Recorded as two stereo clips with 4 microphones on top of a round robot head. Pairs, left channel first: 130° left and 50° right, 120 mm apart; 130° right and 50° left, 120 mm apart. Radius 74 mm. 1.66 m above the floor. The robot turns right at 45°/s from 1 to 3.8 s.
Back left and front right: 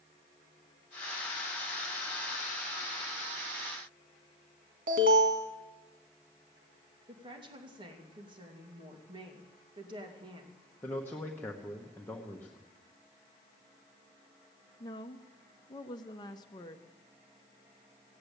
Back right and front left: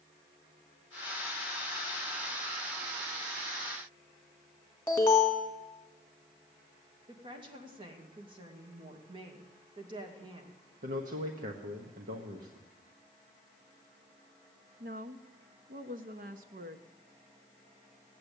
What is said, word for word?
The French have a saying concerning mort main, the dead hand. Then also wait carefully and don't lose them. No. What was the last word?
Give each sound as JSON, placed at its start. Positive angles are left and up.
{"t": 4.9, "sound": "an alarm", "azimuth_deg": -65, "distance_m": 1.9}
{"t": 7.1, "sound": "a woman speaking", "azimuth_deg": 0, "distance_m": 2.5}
{"t": 10.8, "sound": "a man speaking", "azimuth_deg": 55, "distance_m": 1.3}
{"t": 14.8, "sound": "a woman speaking", "azimuth_deg": 75, "distance_m": 0.9}